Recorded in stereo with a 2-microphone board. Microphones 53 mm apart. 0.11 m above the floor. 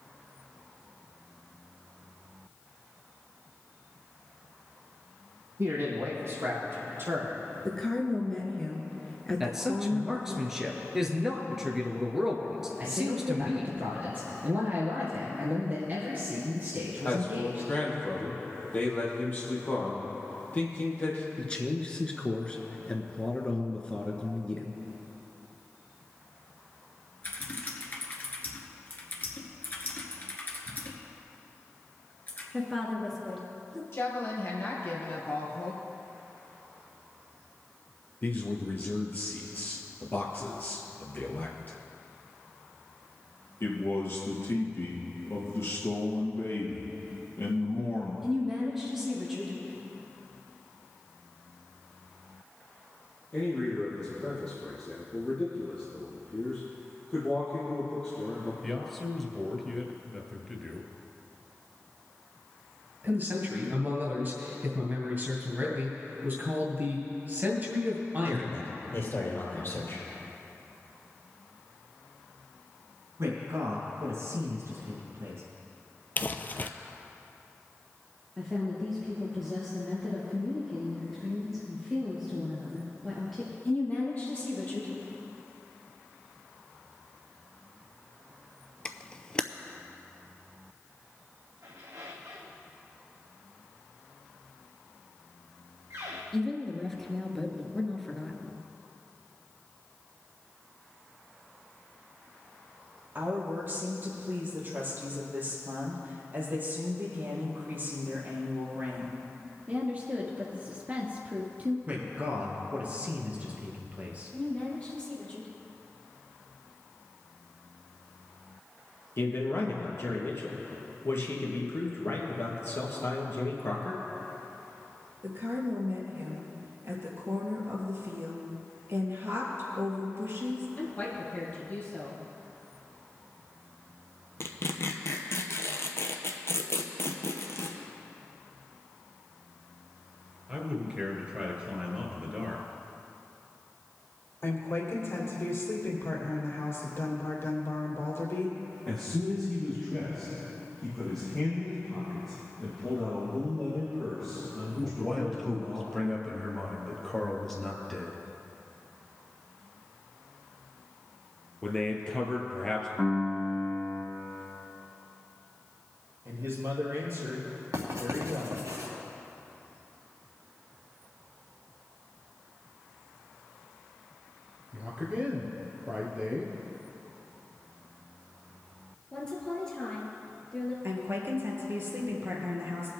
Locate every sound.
5.6 s a man speaking: 60° right (ahead or behind), 4 m; by 7.4 s 50° right (ahead or behind), 3 m
7.7 s a woman speaking: 10° left (ahead or behind), 1.2 m
9.4 s a man speaking: 10° right (ahead or behind), 1.8 m
12.8 s a man speaking: 40° right (ahead or behind), 2 m
17.1 s a man speaking: 30° left (ahead or behind), 3.5 m
21.4 s a man speaking: 20° left (ahead or behind), 1.3 m
27.2 s typing on a keyboard: 35° left (ahead or behind), 1.7 m
32.5 s a woman speaking: 5° left (ahead or behind), 1.5 m
33.9 s a woman speaking: 50° left (ahead or behind), 2.5 m
38.2 s a man speaking: 35° left (ahead or behind), 2 m
43.6 s a man speaking: 55° left (ahead or behind), 3 m
48.2 s a woman speaking: 5° right (ahead or behind), 4 m
53.3 s a man speaking: 15° left (ahead or behind), 3.5 m
58.6 s a man speaking: 5° left (ahead or behind), 1.9 m
63.0 s a man speaking: 35° right (ahead or behind), 2.5 m
68.2 s a man speaking: 55° left (ahead or behind), 3 m
73.2 s a man speaking: 60° right (ahead or behind), 3.5 m
76.2 s crumpling: 35° left (ahead or behind), 0.5 m
78.4 s a woman speaking: centre (ahead or behind), 2.5 m
83.7 s a woman speaking: 30° left (ahead or behind), 4 m
88.8 s a camera shutter: 20° left (ahead or behind), 0.5 m
91.6 s a squeak: 80° right, 2 m
96.3 s a woman speaking: 5° left (ahead or behind), 1.4 m
103.2 s a woman speaking: 40° right (ahead or behind), 3.5 m
109.7 s a woman speaking: 30° right (ahead or behind), 1.6 m
111.9 s a man speaking: 30° right (ahead or behind), 2.5 m
114.3 s a woman speaking: 20° left (ahead or behind), 3.5 m
119.2 s a man speaking: 55° left (ahead or behind), 2.5 m
125.2 s a woman speaking: 55° right (ahead or behind), 3 m
130.8 s a woman speaking: 35° left (ahead or behind), 3.5 m
134.4 s tearing paper: 60° left (ahead or behind), 1.0 m
140.5 s a man speaking: 20° right (ahead or behind), 2 m
144.4 s a woman speaking: 55° left (ahead or behind), 3 m
148.8 s a man speaking: 5° left (ahead or behind), 4 m
154.8 s a man speaking: 5° left (ahead or behind), 2 m
161.6 s a man speaking: 15° left (ahead or behind), 1.8 m
163.0 s a piano: 15° left (ahead or behind), 3 m
166.2 s a man speaking: 65° right (ahead or behind), 3 m
167.7 s writing: 85° right, 3 m
174.7 s a man speaking: 30° right (ahead or behind), 2.0 m
179.1 s a woman speaking: 15° left (ahead or behind), 1.7 m
180.8 s a woman speaking: 50° right (ahead or behind), 2.5 m